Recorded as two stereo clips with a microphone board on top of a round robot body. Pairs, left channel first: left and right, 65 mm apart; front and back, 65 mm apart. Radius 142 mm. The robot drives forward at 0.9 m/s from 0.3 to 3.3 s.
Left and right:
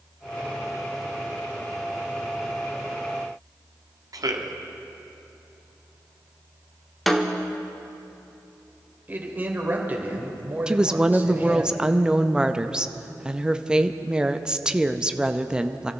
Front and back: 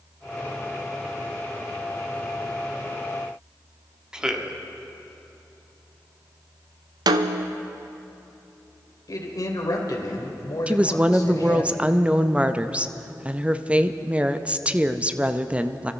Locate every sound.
4.1 s a man speaking: 105° right, 1.8 m
7.1 s a snare drum: straight behind, 0.6 m
9.1 s a man speaking: 25° right, 2.5 m
10.7 s a woman speaking: 145° right, 0.8 m